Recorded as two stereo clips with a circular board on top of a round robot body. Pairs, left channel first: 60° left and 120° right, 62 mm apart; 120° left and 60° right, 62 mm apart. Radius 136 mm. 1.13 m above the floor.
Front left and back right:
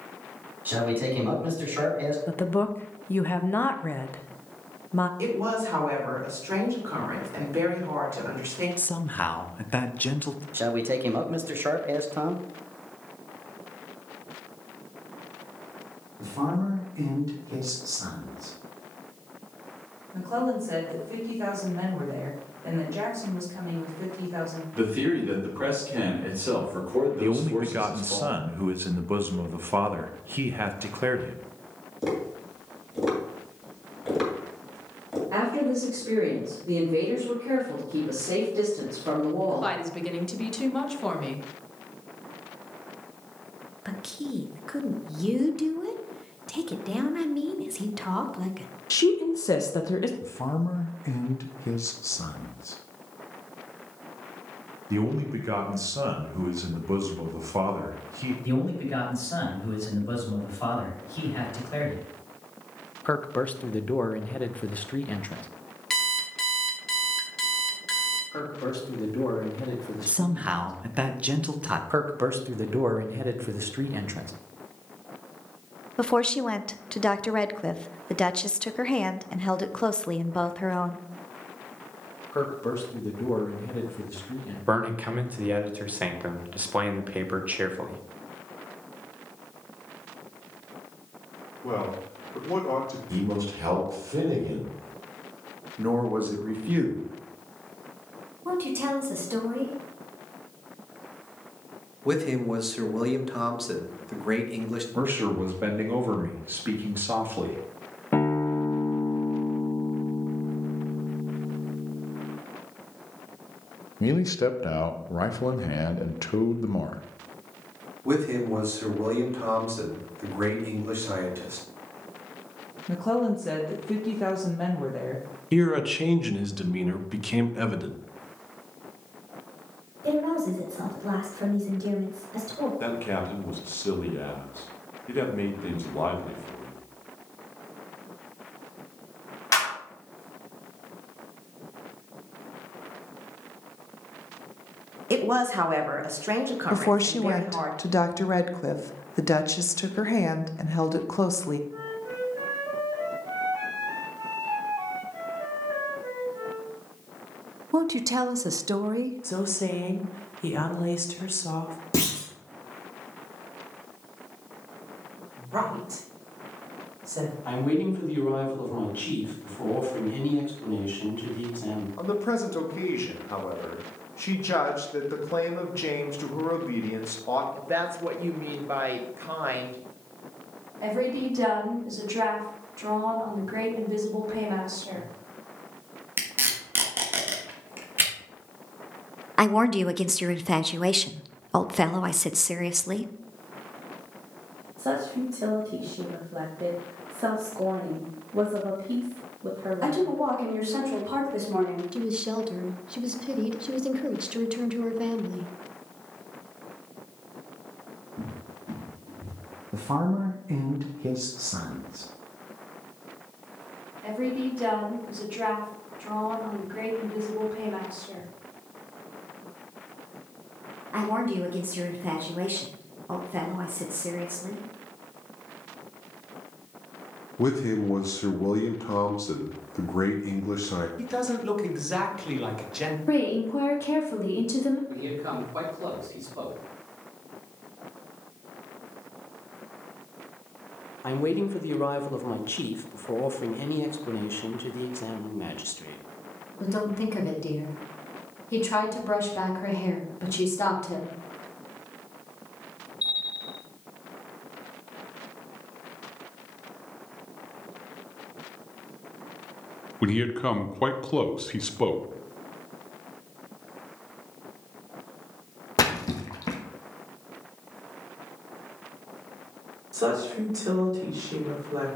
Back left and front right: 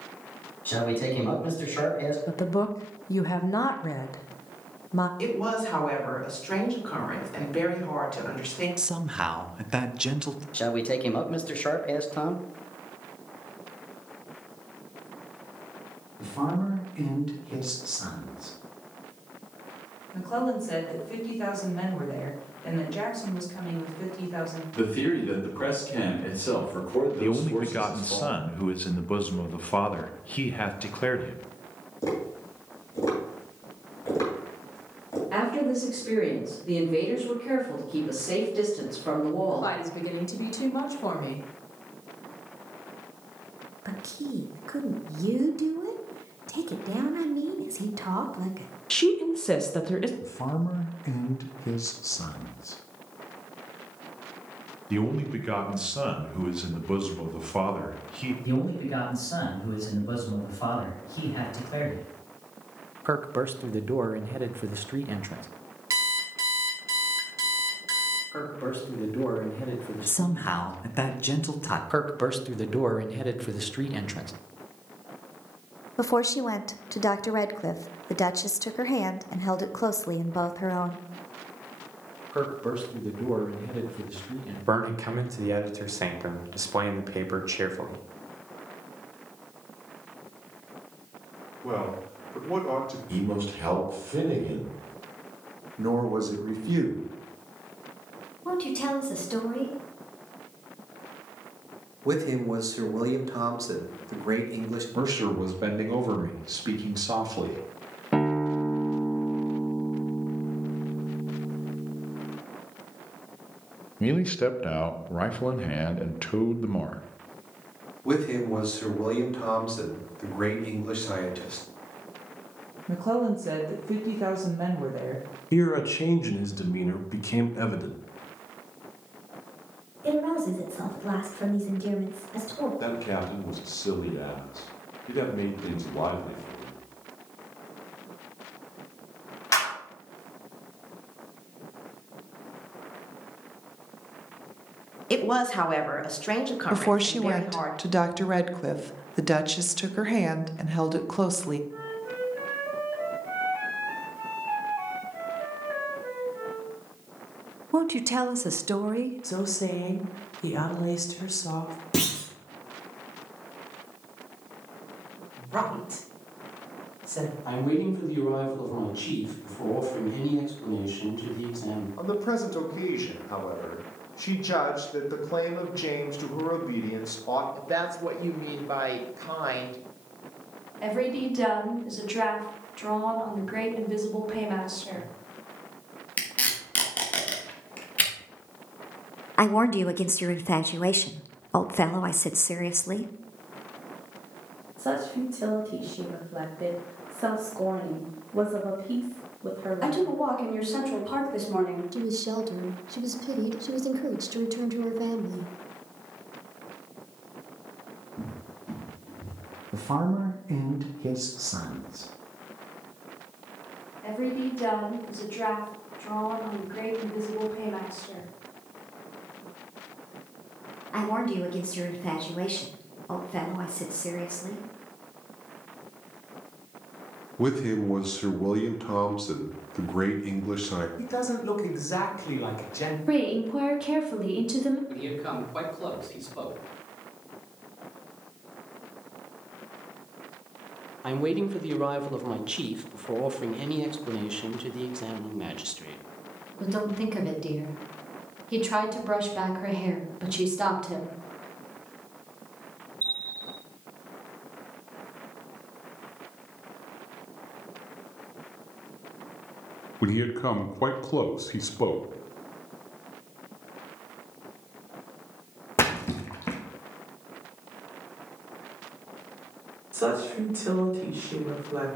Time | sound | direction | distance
0.7 | a man speaking | straight behind | 5 m
2.3 | a woman speaking | 110° left | 0.9 m
5.2 | a woman speaking | 160° right | 3.5 m
8.8 | a man speaking | 15° left | 0.9 m
10.5 | a man speaking | 170° right | 1.0 m
16.2 | a woman speaking | 140° right | 3 m
20.1 | a woman speaking | 160° right | 5 m
24.7 | a man speaking | straight behind | 3.5 m
27.2 | a man speaking | 175° right | 0.8 m
32.0 | tapping | 155° left | 3 m
35.3 | a woman speaking | 150° right | 3.5 m
39.5 | a woman speaking | 140° left | 1.6 m
43.9 | a woman speaking | 35° right | 1.1 m
48.9 | a woman speaking | 40° left | 0.7 m
50.2 | a woman speaking | 95° left | 0.8 m
54.9 | a man speaking | 135° right | 1.3 m
58.4 | a man speaking | 105° left | 4 m
63.0 | a man speaking | 5° right | 0.6 m
65.9 | an alarm clock | 25° right | 1.3 m
68.3 | a man speaking | 60° left | 2.5 m
70.1 | a man speaking | 170° left | 0.8 m
71.9 | a man speaking | 150° right | 1.2 m
76.0 | a woman speaking | 135° left | 0.7 m
82.3 | a man speaking | 15° left | 1.5 m
84.7 | a man speaking | 60° right | 1.4 m
91.6 | a man speaking | 35° left | 2 m
93.1 | a man speaking | 115° right | 4 m
95.8 | a man speaking | 60° right | 1.6 m
98.5 | a woman speaking | 170° right | 3 m
102.0 | a man speaking | 35° right | 1.4 m
105.0 | a man speaking | 65° right | 1.6 m
108.1 | a guitar | 25° left | 0.6 m
114.0 | a man speaking | 50° left | 0.8 m
118.0 | a man speaking | 165° right | 3 m
122.9 | a woman speaking | 25° right | 0.9 m
125.5 | a man speaking | 155° left | 1.1 m
130.0 | a woman speaking | 110° right | 4.5 m
132.8 | a man speaking | 110° left | 1.9 m
139.5 | a clap | 90° left | 2.5 m
145.1 | a woman speaking | 165° right | 1.5 m
146.7 | a woman speaking | 30° left | 0.9 m
151.7 | a flute | 115° right | 5 m
157.7 | a woman speaking | 105° right | 0.6 m
159.2 | a woman speaking | 100° left | 1.6 m
161.9 | a clunk | 35° left | 0.6 m
165.4 | a woman speaking | 130° right | 4 m
167.4 | a woman speaking | 115° left | 3.5 m
172.0 | a man speaking | 100° left | 1.5 m
177.6 | a woman speaking | 75° right | 1.5 m
180.8 | a woman speaking | 140° right | 3 m
186.2 | tape being pulled | 175° right | 1.4 m
189.4 | a woman speaking | 155° left | 0.5 m
194.8 | a woman speaking | 110° right | 1.4 m
199.8 | a woman speaking | 155° right | 5.5 m
201.9 | a woman speaking | 45° right | 1.0 m
208.2 | a cupboard door | 140° right | 4 m
209.7 | a woman speaking | 90° right | 1.0 m
214.0 | a woman speaking | 175° left | 2 m
220.9 | a woman speaking | 170° right | 1.5 m
227.4 | a man speaking | 35° left | 0.9 m
231.0 | a man speaking | 160° left | 2.0 m
233.1 | a woman speaking | 20° left | 2.5 m
234.9 | a man speaking | 145° right | 3.5 m
241.0 | a woman speaking | 15° left | 1.2 m
246.6 | a woman speaking | 15° left | 2.0 m
253.0 | a bell | 55° right | 1.3 m
260.0 | a man speaking | 135° left | 0.7 m
265.8 | a splash | 70° left | 1.0 m
269.9 | a woman speaking | 115° right | 4 m